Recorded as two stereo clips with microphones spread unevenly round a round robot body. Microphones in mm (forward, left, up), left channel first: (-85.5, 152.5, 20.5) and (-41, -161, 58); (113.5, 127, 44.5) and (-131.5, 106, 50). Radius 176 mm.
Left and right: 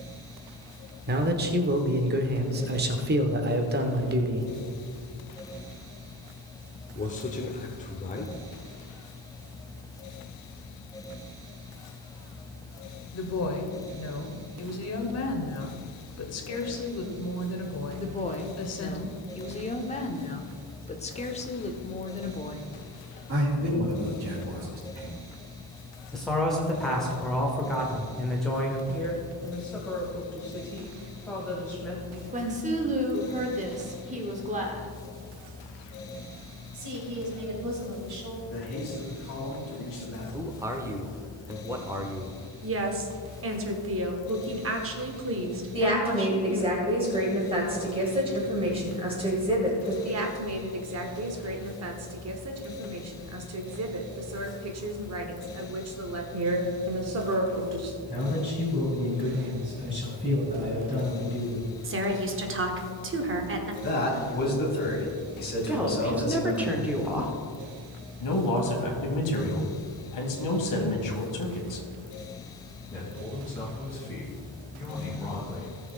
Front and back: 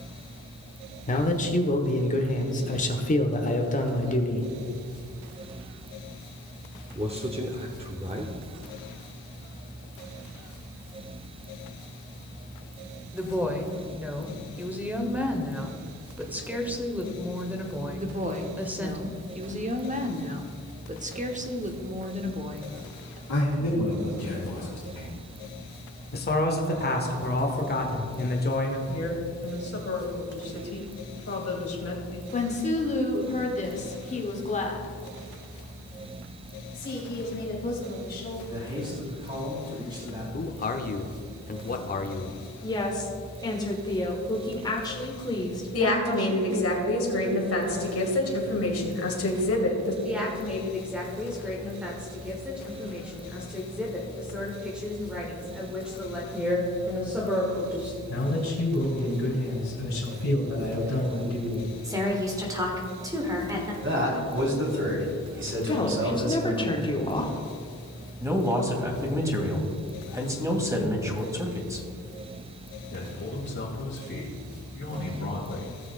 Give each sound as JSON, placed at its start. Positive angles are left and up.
{"t": 1.1, "sound": "a man speaking", "azimuth_deg": -30, "distance_m": 1.0}
{"t": 7.0, "sound": "a man speaking", "azimuth_deg": 135, "distance_m": 1.0}
{"t": 13.1, "sound": "a woman speaking", "azimuth_deg": 100, "distance_m": 1.7}
{"t": 18.0, "sound": "a woman speaking", "azimuth_deg": 145, "distance_m": 1.2}
{"t": 23.3, "sound": "a man speaking", "azimuth_deg": -30, "distance_m": 3.5}
{"t": 26.1, "sound": "a man speaking", "azimuth_deg": 20, "distance_m": 1.4}
{"t": 28.9, "sound": "a woman speaking", "azimuth_deg": 15, "distance_m": 2.5}
{"t": 32.3, "sound": "a woman speaking", "azimuth_deg": -20, "distance_m": 1.4}
{"t": 36.7, "sound": "a woman speaking", "azimuth_deg": -45, "distance_m": 3.0}
{"t": 38.5, "sound": "a man speaking", "azimuth_deg": 130, "distance_m": 3.5}
{"t": 40.3, "sound": "a man speaking", "azimuth_deg": 5, "distance_m": 0.9}
{"t": 42.6, "sound": "a woman speaking", "azimuth_deg": -60, "distance_m": 1.3}
{"t": 45.7, "sound": "a woman speaking", "azimuth_deg": -5, "distance_m": 2.0}
{"t": 50.0, "sound": "a woman speaking", "azimuth_deg": -90, "distance_m": 1.2}
{"t": 56.3, "sound": "a woman speaking", "azimuth_deg": -95, "distance_m": 1.0}
{"t": 58.0, "sound": "a man speaking", "azimuth_deg": -5, "distance_m": 3.5}
{"t": 61.8, "sound": "a woman speaking", "azimuth_deg": -105, "distance_m": 1.3}
{"t": 63.8, "sound": "a man speaking", "azimuth_deg": 150, "distance_m": 3.0}
{"t": 65.7, "sound": "a woman speaking", "azimuth_deg": 15, "distance_m": 1.1}
{"t": 68.2, "sound": "a man speaking", "azimuth_deg": 105, "distance_m": 2.5}
{"t": 72.9, "sound": "a man speaking", "azimuth_deg": 25, "distance_m": 3.0}